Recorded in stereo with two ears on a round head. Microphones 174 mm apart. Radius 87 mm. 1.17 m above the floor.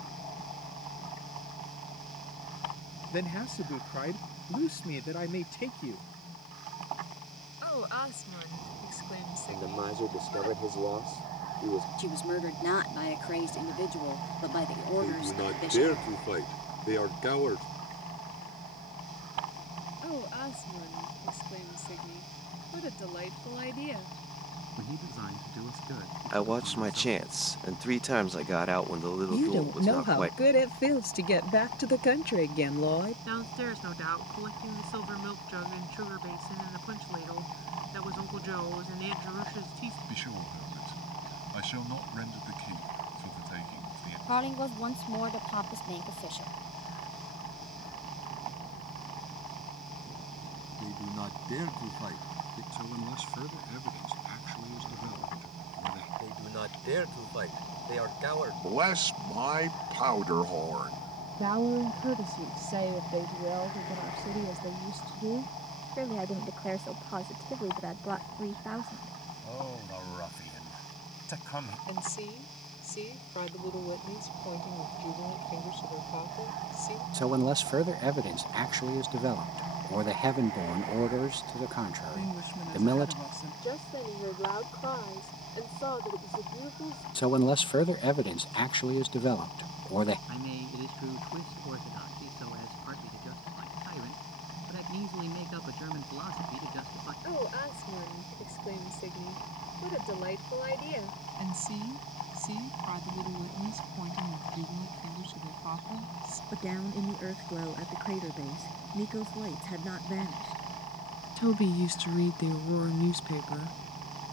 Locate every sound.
3.1 s a man speaking: 45° left (ahead or behind)
7.6 s a woman speaking: 85° left
9.5 s a man speaking: 30° right (ahead or behind)
12.0 s a woman speaking: 55° left (ahead or behind)
15.0 s a man speaking: 50° left (ahead or behind)
20.0 s a woman speaking: 45° left (ahead or behind)
24.8 s a man speaking: 75° right (ahead or behind)
26.3 s a man speaking: centre (ahead or behind)
29.3 s a woman speaking: 50° left (ahead or behind)
33.3 s a woman speaking: 70° right (ahead or behind)
40.1 s a man speaking: 85° right
44.3 s a woman speaking: 30° left (ahead or behind)
50.8 s a man speaking: 20° right (ahead or behind)
52.7 s a man speaking: 65° right (ahead or behind)
56.2 s a man speaking: 80° right
58.6 s a man speaking: 25° right (ahead or behind)
61.4 s a woman speaking: 30° right (ahead or behind)
66.0 s a woman speaking: centre (ahead or behind)
69.4 s a man speaking: 15° left (ahead or behind)
71.9 s a woman speaking: 35° left (ahead or behind)
77.1 s a man speaking: 20° right (ahead or behind)
82.1 s a woman speaking: 15° left (ahead or behind)
83.6 s a woman speaking: 25° left (ahead or behind)
87.2 s a man speaking: 25° left (ahead or behind)
90.3 s a man speaking: 85° right
97.2 s a woman speaking: 55° left (ahead or behind)
101.4 s a woman speaking: 30° right (ahead or behind)
106.5 s a woman speaking: centre (ahead or behind)
111.4 s a woman speaking: 70° left (ahead or behind)